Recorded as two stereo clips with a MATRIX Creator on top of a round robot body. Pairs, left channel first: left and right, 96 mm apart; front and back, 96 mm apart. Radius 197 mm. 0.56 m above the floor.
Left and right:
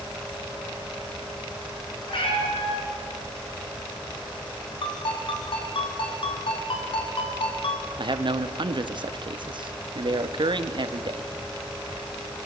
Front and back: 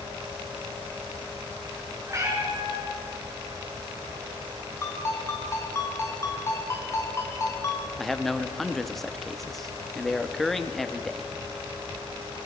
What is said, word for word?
I have known of hundreds of such cases, and they are occurring every day.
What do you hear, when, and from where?
2.1 s a cat meowing: 120° left, 3.5 m
4.8 s a ringtone: 65° left, 3.5 m
8.0 s a man speaking: 85° right, 1.3 m